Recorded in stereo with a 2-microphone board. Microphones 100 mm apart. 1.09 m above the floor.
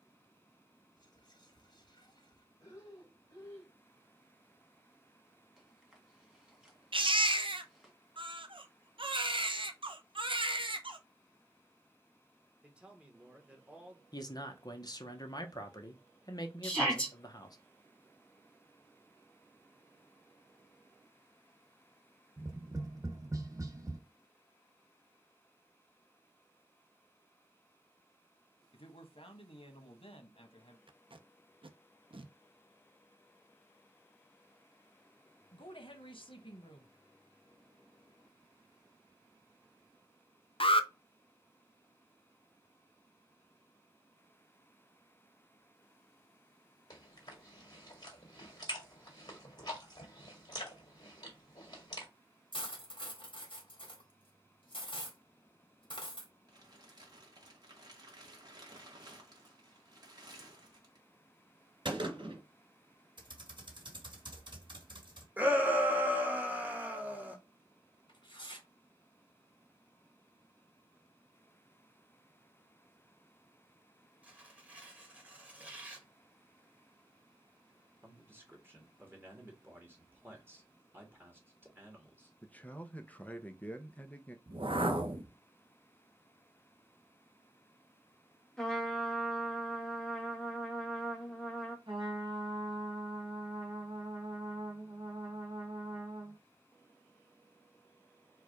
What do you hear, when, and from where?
1.0 s whispering: 45° left (ahead or behind), 1.3 m
2.6 s breathing: 35° left (ahead or behind), 2 m
5.6 s chewing: 5° right (ahead or behind), 1.7 m
6.9 s a baby crying: 65° right (ahead or behind), 0.6 m
12.6 s a man speaking: 10° right (ahead or behind), 1.3 m
14.1 s a man speaking: 40° left (ahead or behind), 0.9 m
16.6 s a shout: 10° left (ahead or behind), 2.5 m
22.4 s tapping: 35° right (ahead or behind), 0.7 m
28.7 s a man speaking: 75° left (ahead or behind), 1.2 m
30.9 s tape being pulled: 65° right (ahead or behind), 0.6 m
35.5 s a woman speaking: 60° left (ahead or behind), 1.2 m
40.6 s an alarm: 70° left (ahead or behind), 0.5 m
46.9 s chewing: 45° left (ahead or behind), 1.9 m
52.5 s cutlery clinking: 60° left (ahead or behind), 1.3 m
56.5 s crumpling: 45° right (ahead or behind), 1.6 m
61.9 s a gunshot: 55° right (ahead or behind), 2.5 m
63.2 s typing on a keyboard: 55° right (ahead or behind), 2.5 m
65.4 s a shout: 15° right (ahead or behind), 1.3 m
68.1 s tearing paper: 55° left (ahead or behind), 2.0 m
74.2 s tearing paper: 15° right (ahead or behind), 1.5 m
78.0 s a man speaking: 25° right (ahead or behind), 1.5 m
82.4 s a man speaking: 15° left (ahead or behind), 0.6 m
84.5 s a whoosh: 65° right (ahead or behind), 0.8 m
88.6 s a trumpet: 10° left (ahead or behind), 0.8 m
91.9 s a trumpet: 60° right (ahead or behind), 1.7 m